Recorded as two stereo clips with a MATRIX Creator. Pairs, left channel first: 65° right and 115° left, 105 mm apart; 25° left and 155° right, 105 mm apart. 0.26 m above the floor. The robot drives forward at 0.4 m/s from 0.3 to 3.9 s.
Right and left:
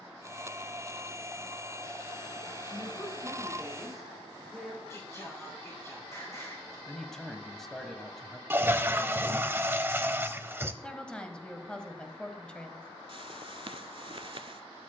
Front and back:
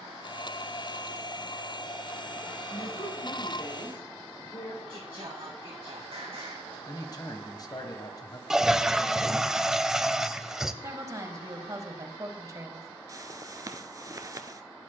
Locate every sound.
2.7 s a woman speaking: 20° left, 6 m
4.9 s singing: 130° right, 3 m
6.9 s a man speaking: 15° left, 1.1 m
8.5 s a toilet flushing: 125° left, 0.5 m
10.8 s a woman speaking: 140° right, 1.1 m
13.1 s a whoosh: 150° left, 0.5 m